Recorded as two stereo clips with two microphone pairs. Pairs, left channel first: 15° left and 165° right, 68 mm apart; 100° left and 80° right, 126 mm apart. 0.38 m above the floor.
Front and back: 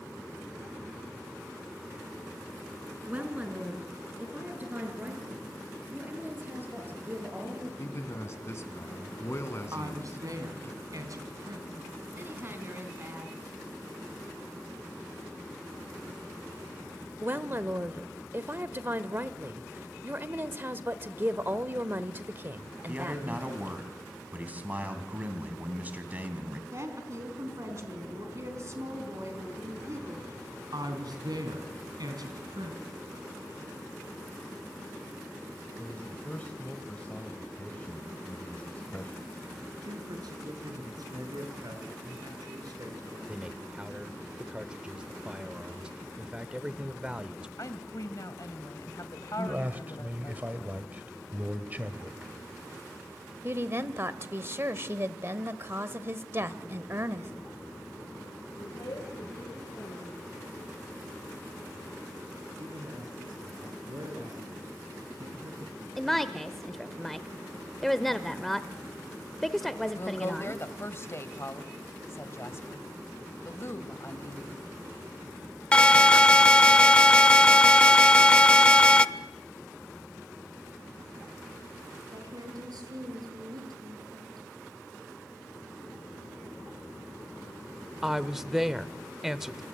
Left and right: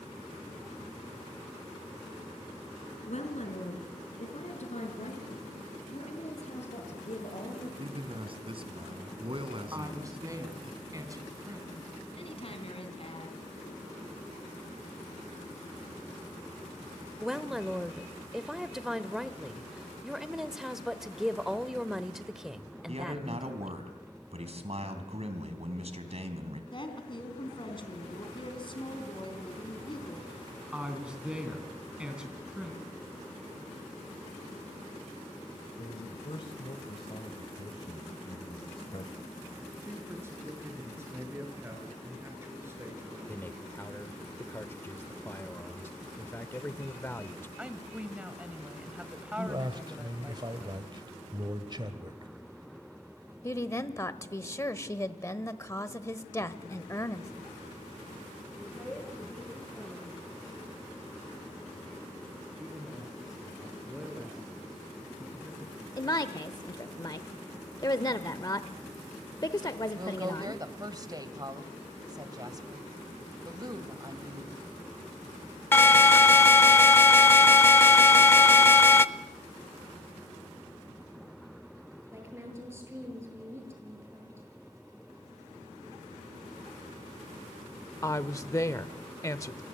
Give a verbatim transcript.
Grandmother, if I have to buy bread, you always have what to give all the even as this morning, oil as I was there. Answer. Anytime you're in the bag. Well, my lord, if I have divined rightly, your eminence has but to give all your money to the king, and he that... He uttered not a word, but he smiled grimly when Mister Damon... Then appeared from Frenchman who appeared a small boy making people. I was there, answered the prince. It was the first smoke or salutation that he was expressing. Secrets looking in its media pattern and natural state. They make the powder, the cartridges, the firearms, in fact, everything of value. I'm queen now anyway, and have the power... You asked me if I liked Lord Chadwick. Beauty then thought to be sure she had been the cause of his death in earnest. In my case, interrupted Mike, there was none of that rot. Bickerstaff wasn't we'll putting it on. We'll go there the first day, Polly, said Jasper. The Louvre, I mean. I was there, answered the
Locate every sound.
3.1 s a woman speaking: 125° left, 4 m; by 7.7 s 135° left, 8.5 m
7.8 s a man speaking: 35° right, 3 m
9.7 s a woman speaking: 140° right, 3.5 m
12.2 s a woman speaking: 140° left, 3 m
17.2 s a woman speaking: 160° right, 1.0 m
22.9 s a man speaking: 105° right, 3 m
26.7 s a woman speaking: 150° left, 4 m
30.7 s a woman speaking: 160° right, 3 m
35.8 s a man speaking: 80° left, 1.8 m
39.8 s a man speaking: 145° right, 5.5 m
43.3 s a man speaking: 145° left, 0.9 m
47.6 s a woman speaking: 5° left, 1.8 m
49.4 s a man speaking: 115° right, 1.7 m
53.4 s a woman speaking: 160° left, 1.2 m
58.6 s a woman speaking: 20° left, 7.5 m
62.6 s a man speaking: 165° right, 4.5 m
66.0 s a woman speaking: 100° left, 0.9 m
70.0 s a woman speaking: 25° right, 1.7 m
75.7 s an alarm: 65° left, 0.6 m
82.1 s a woman speaking: 145° right, 8.5 m
88.0 s a woman speaking: 120° left, 0.8 m